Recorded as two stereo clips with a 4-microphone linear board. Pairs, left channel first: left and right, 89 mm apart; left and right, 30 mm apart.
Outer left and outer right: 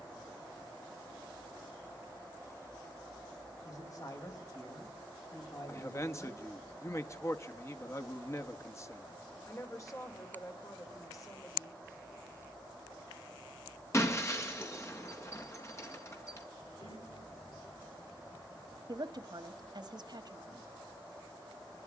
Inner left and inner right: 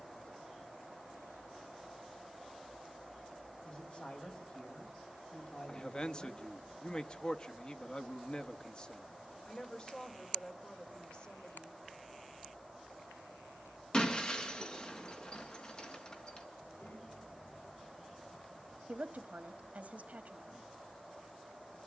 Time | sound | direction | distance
3.6 | a man speaking | 40° left (ahead or behind) | 4.5 m
5.7 | a man speaking | 35° left (ahead or behind) | 1.1 m
9.5 | a woman speaking | 35° left (ahead or behind) | 3 m
13.9 | breaking glass | 30° left (ahead or behind) | 3.5 m
16.6 | a child speaking | 75° left (ahead or behind) | 8 m
18.9 | a woman speaking | 55° right (ahead or behind) | 1.1 m